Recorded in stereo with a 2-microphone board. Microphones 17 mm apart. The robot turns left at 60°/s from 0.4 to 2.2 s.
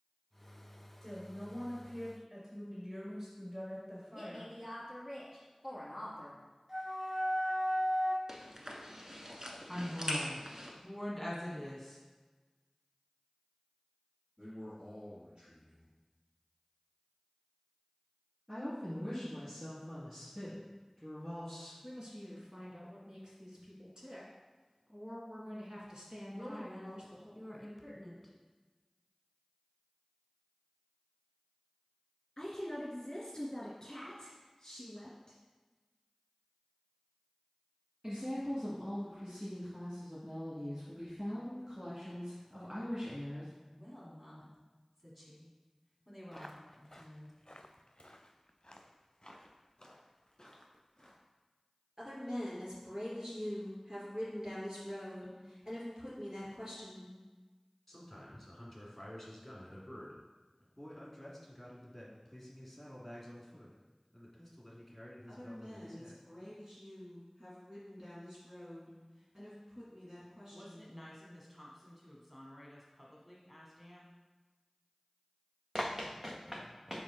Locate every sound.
1.0 s a woman speaking: 45° left, 2 m; by 4.5 s 25° right, 2 m
4.2 s a woman speaking: 25° right (ahead or behind), 2.5 m
6.7 s a flute: 20° right (ahead or behind), 0.6 m
8.3 s chewing: 45° right (ahead or behind), 1.0 m
9.7 s a woman speaking: 20° left (ahead or behind), 1.6 m
14.4 s a man speaking: 60° right (ahead or behind), 3 m
18.5 s a woman speaking: 20° right (ahead or behind), 2.5 m
21.8 s a woman speaking: 50° right (ahead or behind), 1.8 m
26.3 s a woman speaking: 5° right (ahead or behind), 1.3 m
32.4 s a woman speaking: 40° left (ahead or behind), 1.9 m
38.0 s a woman speaking: 40° right (ahead or behind), 1.6 m
43.7 s a woman speaking: 20° right (ahead or behind), 1.4 m
46.3 s footsteps: 10° left (ahead or behind), 0.9 m; by 51.2 s 35° left (ahead or behind), 2.5 m
52.0 s a woman speaking: 45° right (ahead or behind), 3 m
57.9 s a man speaking: 5° left (ahead or behind), 2 m
60.8 s a man speaking: 5° right (ahead or behind), 1.7 m
65.3 s a woman speaking: 35° right (ahead or behind), 2 m
70.5 s a woman speaking: 5° right (ahead or behind), 1.1 m
75.8 s running footsteps: 25° right (ahead or behind), 0.8 m